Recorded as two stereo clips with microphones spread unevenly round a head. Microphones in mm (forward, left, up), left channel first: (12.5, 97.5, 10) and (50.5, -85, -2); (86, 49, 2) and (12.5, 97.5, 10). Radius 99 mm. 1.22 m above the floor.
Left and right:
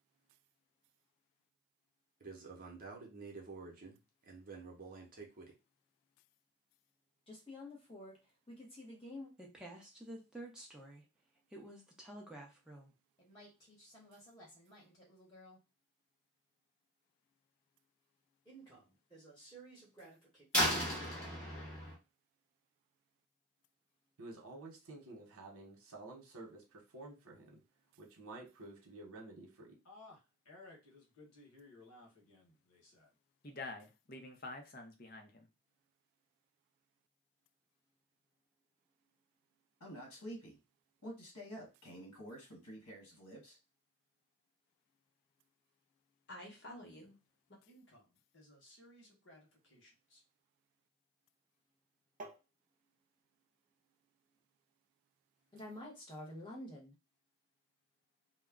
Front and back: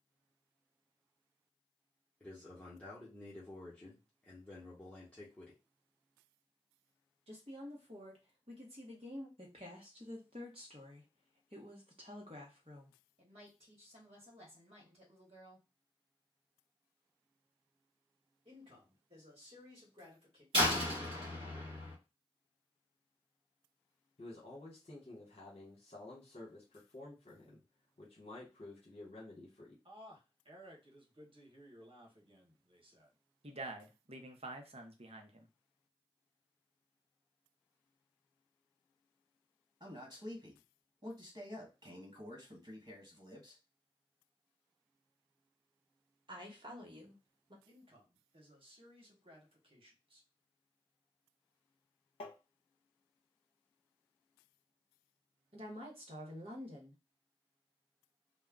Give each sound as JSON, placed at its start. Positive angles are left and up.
{"t": 2.2, "sound": "a man speaking", "azimuth_deg": -110, "distance_m": 0.8}
{"t": 7.3, "sound": "a woman speaking", "azimuth_deg": 165, "distance_m": 0.9}
{"t": 9.4, "sound": "a woman speaking", "azimuth_deg": -165, "distance_m": 0.6}
{"t": 13.2, "sound": "a woman speaking", "azimuth_deg": 175, "distance_m": 1.0}
{"t": 18.4, "sound": "a man speaking", "azimuth_deg": -175, "distance_m": 1.0}
{"t": 20.5, "sound": "a door slam", "azimuth_deg": -175, "distance_m": 1.2}
{"t": 24.2, "sound": "a man speaking", "azimuth_deg": -65, "distance_m": 0.9}
{"t": 29.9, "sound": "a man speaking", "azimuth_deg": 125, "distance_m": 1.1}
{"t": 33.4, "sound": "a man speaking", "azimuth_deg": 150, "distance_m": 0.5}
{"t": 39.8, "sound": "a man speaking", "azimuth_deg": 110, "distance_m": 1.2}
{"t": 46.3, "sound": "a woman speaking", "azimuth_deg": 130, "distance_m": 1.0}
{"t": 47.6, "sound": "a man speaking", "azimuth_deg": 135, "distance_m": 1.1}
{"t": 52.2, "sound": "tapping", "azimuth_deg": -30, "distance_m": 0.7}
{"t": 55.5, "sound": "a woman speaking", "azimuth_deg": 170, "distance_m": 0.8}